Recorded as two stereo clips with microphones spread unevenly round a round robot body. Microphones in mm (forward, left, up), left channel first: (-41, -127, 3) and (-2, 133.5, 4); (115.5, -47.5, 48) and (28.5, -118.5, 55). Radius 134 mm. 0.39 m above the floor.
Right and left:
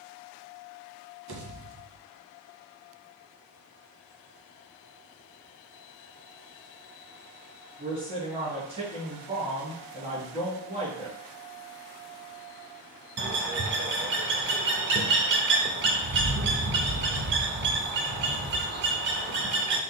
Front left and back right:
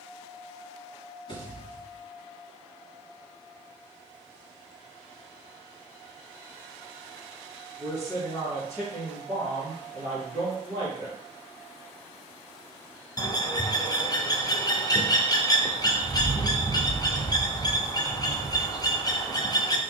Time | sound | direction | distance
1.3 | a pop | 105° left | 1.5 m
7.8 | a man speaking | 150° left | 3.5 m
13.2 | a bird | 65° left | 0.9 m